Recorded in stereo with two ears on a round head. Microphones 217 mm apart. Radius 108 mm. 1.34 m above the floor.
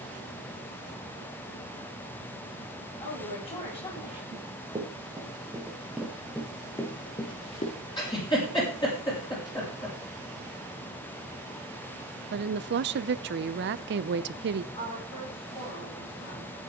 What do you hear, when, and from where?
3.0 s a woman speaking: 25° left (ahead or behind), 9.5 m
4.3 s running footsteps: 25° right (ahead or behind), 2.5 m; by 7.8 s 30° left (ahead or behind), 1.8 m
8.0 s a giggle: 20° left (ahead or behind), 6.5 m
12.3 s a woman speaking: 45° right (ahead or behind), 0.6 m
14.7 s a woman speaking: 30° left (ahead or behind), 4.5 m